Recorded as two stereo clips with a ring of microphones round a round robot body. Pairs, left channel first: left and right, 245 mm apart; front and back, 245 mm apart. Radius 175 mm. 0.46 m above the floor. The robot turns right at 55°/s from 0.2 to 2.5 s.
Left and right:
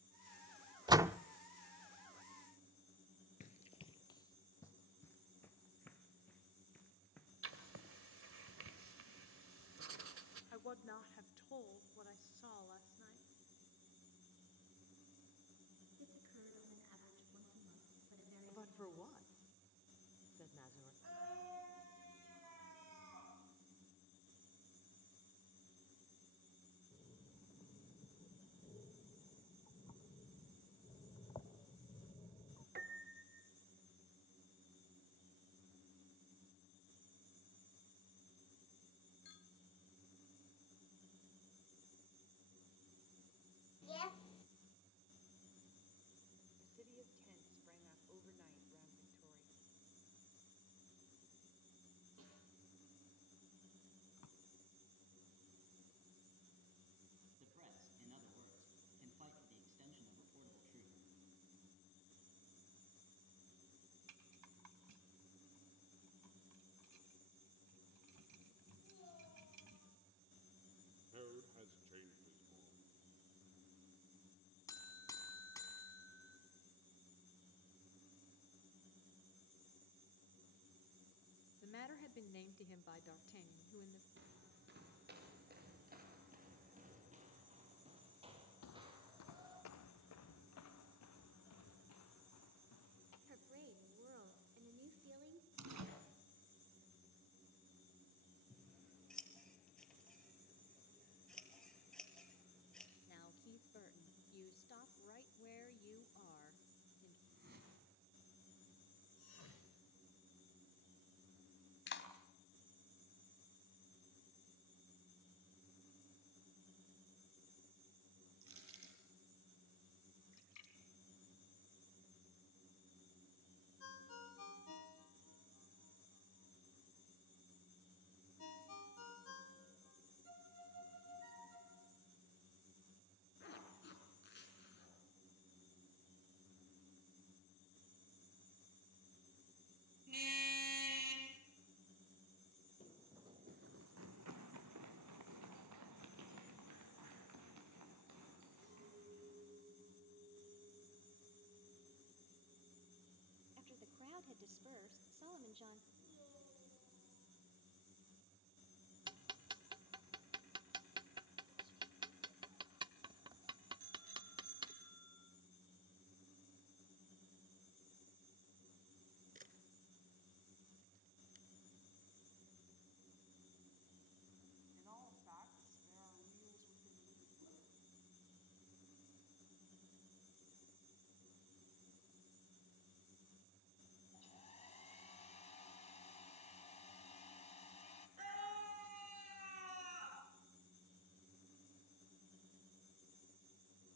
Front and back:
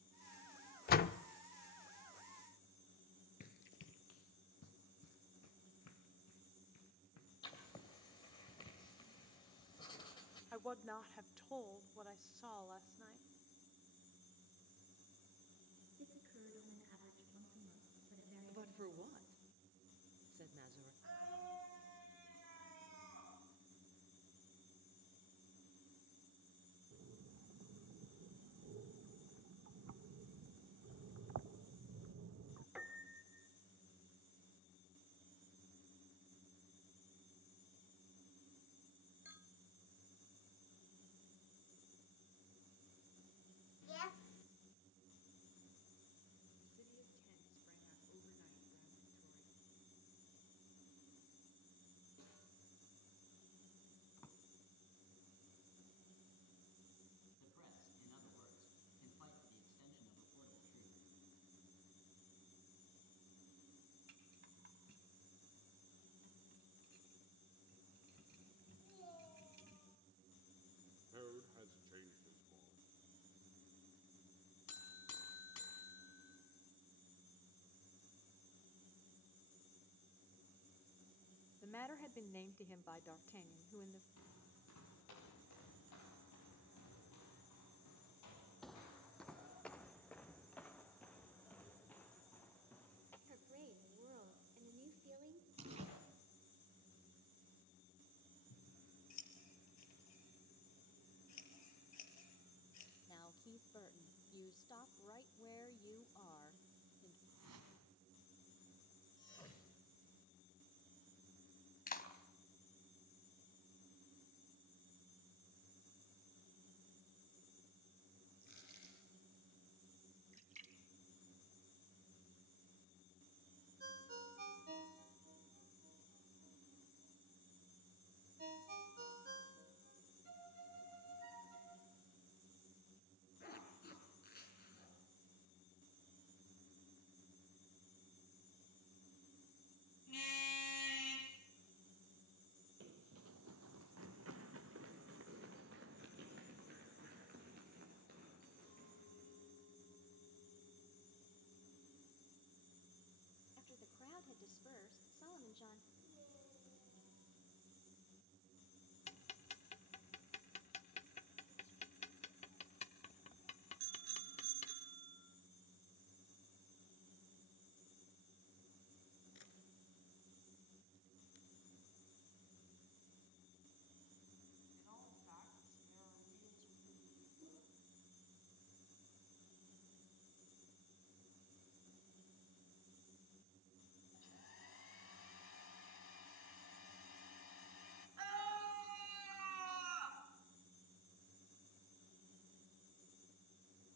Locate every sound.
0.9 s a door slam: 25° right, 0.5 m; by 1.2 s 5° right, 0.5 m
3.4 s running footsteps: 45° left, 0.5 m; by 7.3 s 5° left, 3.5 m
7.4 s writing: 75° right, 2 m
10.5 s a woman speaking: 90° left, 1.0 m
16.0 s a woman speaking: 120° right, 6 m
18.5 s a woman speaking: 170° left, 1.4 m
21.0 s a scream: 130° right, 4 m
26.9 s breathing: 160° left, 0.6 m
32.8 s a piano: 95° right, 1.2 m
39.2 s a clink: 100° left, 1.0 m
43.8 s a child speaking: 25° left, 0.5 m
46.6 s a woman speaking: 5° right, 2 m
52.2 s a snare drum: 65° right, 10 m
54.2 s a drawer: 80° left, 1.2 m
57.4 s a man speaking: 30° right, 3.5 m
64.1 s a rattle: 115° right, 0.9 m
68.8 s a man speaking: 50° left, 9.5 m
71.1 s a man speaking: 125° right, 1.0 m
74.7 s a buzzer: 15° left, 5 m
81.6 s a woman speaking: 80° left, 1.2 m
84.2 s footsteps: 50° right, 8.5 m; by 89.6 s 15° right, 9.5 m
88.6 s footsteps: 90° left, 0.9 m; by 93.2 s 80° left, 3.5 m
93.3 s a woman speaking: 125° right, 1.1 m
95.6 s a door slam: 105° right, 4 m
98.5 s scissors: 5° left, 5 m
103.1 s a woman speaking: 65° left, 0.9 m
107.3 s a whoosh: 150° right, 3.5 m
109.2 s a thud: 70° left, 8 m
111.9 s a clap: 50° left, 3 m
118.4 s crushing: 65° right, 9 m
120.3 s a splash: 120° left, 2.5 m
123.8 s a ringtone: 135° left, 2.5 m
130.2 s a violin: 135° right, 7 m
133.4 s a zipper: 50° left, 7 m
140.1 s a car horn: 40° right, 8.5 m
142.8 s running footsteps: 155° left, 0.7 m; by 149.5 s 115° right, 6 m
148.6 s a clink: 45° right, 4.5 m
153.6 s a woman speaking: 50° right, 1.4 m
155.9 s a man speaking: 110° right, 5.5 m
159.1 s ticking: 35° right, 0.6 m
163.8 s a bicycle bell: 155° right, 2.5 m
169.3 s a camera shutter: 35° right, 1.7 m
174.8 s a woman speaking: 15° right, 4.5 m
177.4 s a whoosh: 105° right, 8 m
184.1 s a hair dryer: 25° left, 3 m
188.2 s a scream: 160° right, 4.5 m